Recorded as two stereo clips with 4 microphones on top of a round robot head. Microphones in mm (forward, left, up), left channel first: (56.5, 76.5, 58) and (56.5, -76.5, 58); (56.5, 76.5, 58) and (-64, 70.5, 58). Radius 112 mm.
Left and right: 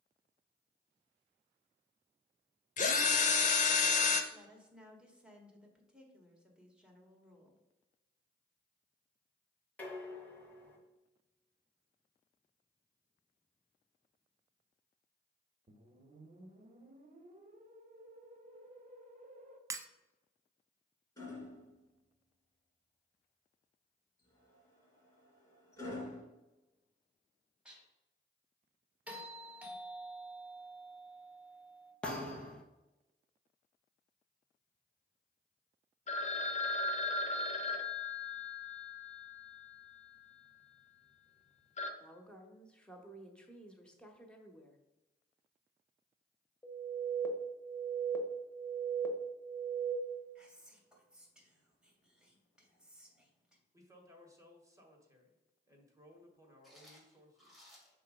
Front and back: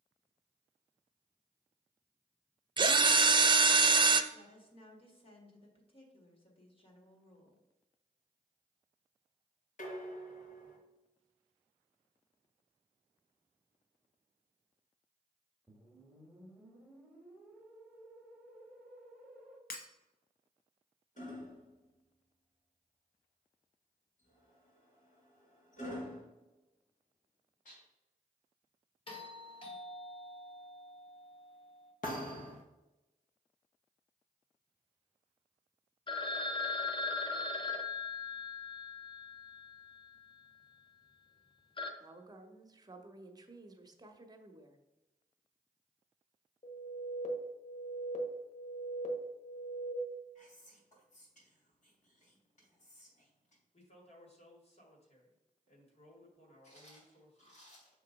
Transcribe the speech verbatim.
Let us now descend to the particulars of these general rules. Flower gardens, shrubbery, and trees were scattered everywhere. As secrets do, it leaked and snaked. We felt ourselves solitary and thrown upon our own resources.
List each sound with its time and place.
2.8 s a drill: 130° left, 0.7 m
4.3 s a woman speaking: 10° right, 1.9 m
9.8 s dishes clattering: 10° left, 2.5 m
15.7 s a whoosh: 90° right, 0.9 m
19.7 s breaking glass: 20° right, 0.6 m
21.2 s hammering: 20° left, 3 m
27.6 s dishes clattering: 5° right, 2 m
29.1 s a doorbell: 10° right, 1.8 m
32.0 s a thud: 5° left, 1.4 m
36.1 s a phone ringing: 50° left, 0.9 m
42.0 s a woman speaking: 170° left, 0.9 m
46.6 s an alarm: 15° left, 1.3 m
50.4 s whispering: 5° right, 2.5 m
53.7 s a man speaking: 20° right, 1.8 m
56.6 s chewing: straight ahead, 2.5 m